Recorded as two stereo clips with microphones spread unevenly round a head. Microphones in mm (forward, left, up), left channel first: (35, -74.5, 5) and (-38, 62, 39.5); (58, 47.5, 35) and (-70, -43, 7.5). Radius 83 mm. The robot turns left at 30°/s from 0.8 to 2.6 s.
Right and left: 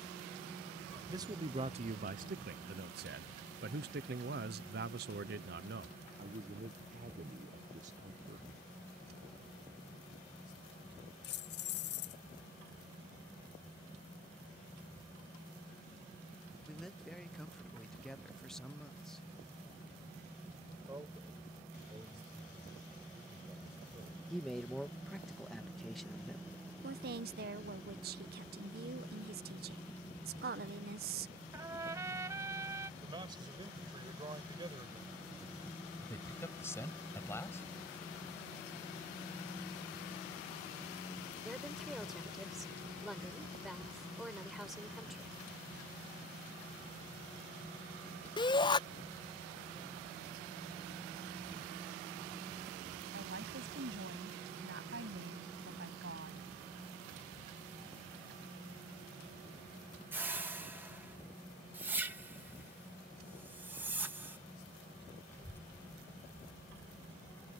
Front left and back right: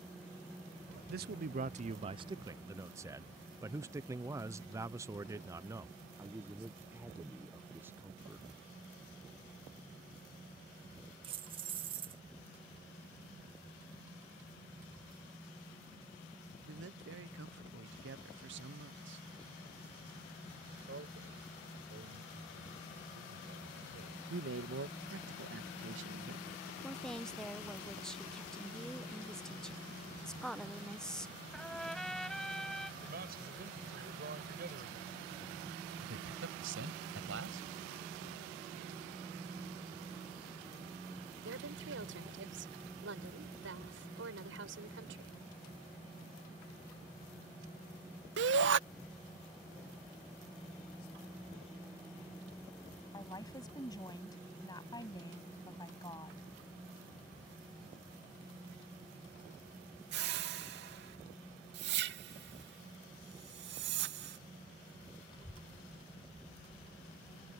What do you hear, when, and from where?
1.1 s a man speaking: 175° right; by 6.0 s 140° left
6.2 s a man speaking: 135° left
11.2 s keys jangling: 85° right
16.7 s a man speaking: 150° right
20.9 s a man speaking: 175° right
24.3 s a man speaking: 155° right
26.8 s a woman speaking: 115° left
31.5 s a trumpet: 100° left
33.0 s a man speaking: straight behind
36.0 s a man speaking: 140° right
41.5 s a woman speaking: 155° right
48.4 s a shout: 125° right
53.1 s a woman speaking: 100° left
60.1 s a whoosh: 170° right
65.3 s a child speaking: 25° left